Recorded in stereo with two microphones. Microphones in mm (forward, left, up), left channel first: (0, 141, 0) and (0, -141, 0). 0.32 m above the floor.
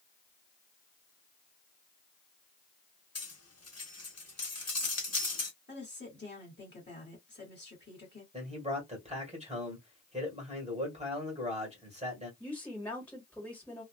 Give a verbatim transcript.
Let us sit down and think about it, said Mister Peterkin. Then he brought the package home, hid it behind the woodpile in the garage, and sat down. You see mounted policemen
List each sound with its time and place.
3.1 s cutlery clinking: 60° left (ahead or behind), 0.8 m
5.7 s a woman speaking: 40° left (ahead or behind), 1.6 m
8.3 s a man speaking: 25° right (ahead or behind), 1.4 m
12.4 s a woman speaking: 5° left (ahead or behind), 1.4 m